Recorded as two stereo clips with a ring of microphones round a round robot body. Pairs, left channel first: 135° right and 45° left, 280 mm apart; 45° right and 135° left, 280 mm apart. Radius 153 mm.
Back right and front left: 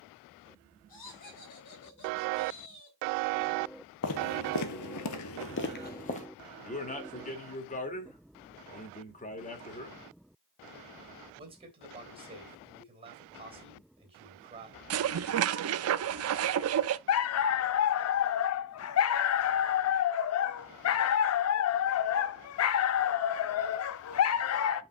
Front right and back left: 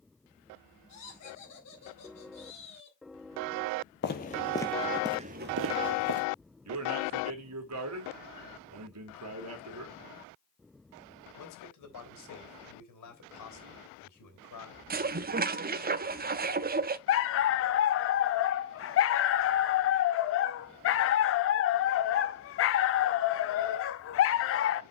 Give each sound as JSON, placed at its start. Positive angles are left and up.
{"t": 0.9, "sound": "laughter", "azimuth_deg": -75, "distance_m": 4.5}
{"t": 4.0, "sound": "footsteps", "azimuth_deg": -95, "distance_m": 1.1}
{"t": 6.7, "sound": "a man speaking", "azimuth_deg": 160, "distance_m": 2.5}
{"t": 11.4, "sound": "a man speaking", "azimuth_deg": -25, "distance_m": 4.0}
{"t": 14.9, "sound": "dishes clattering", "azimuth_deg": 80, "distance_m": 0.6}
{"t": 17.1, "sound": "a dog barking", "azimuth_deg": -95, "distance_m": 0.6}